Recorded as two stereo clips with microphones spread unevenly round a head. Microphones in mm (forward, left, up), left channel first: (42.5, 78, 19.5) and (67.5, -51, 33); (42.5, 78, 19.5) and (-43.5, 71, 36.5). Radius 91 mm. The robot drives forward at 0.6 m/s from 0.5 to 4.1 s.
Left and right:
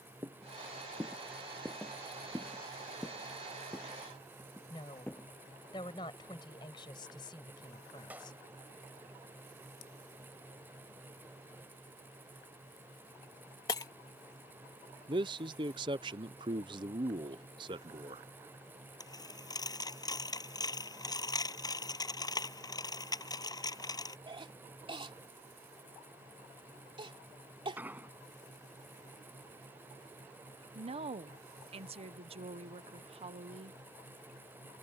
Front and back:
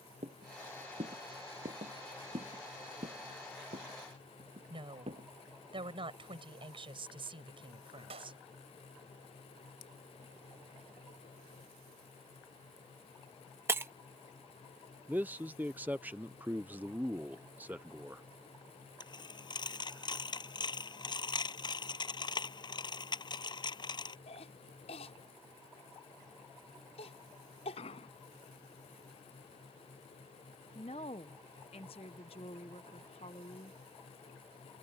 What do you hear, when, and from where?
0.2 s footsteps: 155° right; by 5.3 s 175° right
4.7 s a woman speaking: 170° left
8.1 s a clap: 160° right
13.7 s breaking glass: 165° left
15.1 s a man speaking: 115° right
19.0 s a dropped coin: 40° left
24.3 s a cough: 30° right
27.8 s an explosion: 5° right
30.8 s a woman speaking: 45° right